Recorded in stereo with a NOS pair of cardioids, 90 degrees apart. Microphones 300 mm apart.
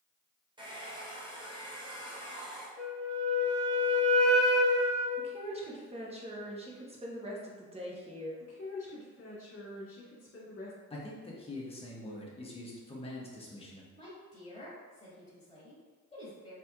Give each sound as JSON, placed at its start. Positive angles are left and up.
{"t": 0.6, "sound": "a hair dryer", "azimuth_deg": -15, "distance_m": 1.0}
{"t": 2.8, "sound": "a flute", "azimuth_deg": 5, "distance_m": 1.9}
{"t": 5.2, "sound": "a woman speaking", "azimuth_deg": -20, "distance_m": 1.0}
{"t": 8.4, "sound": "a woman speaking", "azimuth_deg": 45, "distance_m": 1.8}
{"t": 10.9, "sound": "a man speaking", "azimuth_deg": 20, "distance_m": 1.1}
{"t": 14.0, "sound": "a woman speaking", "azimuth_deg": 20, "distance_m": 1.8}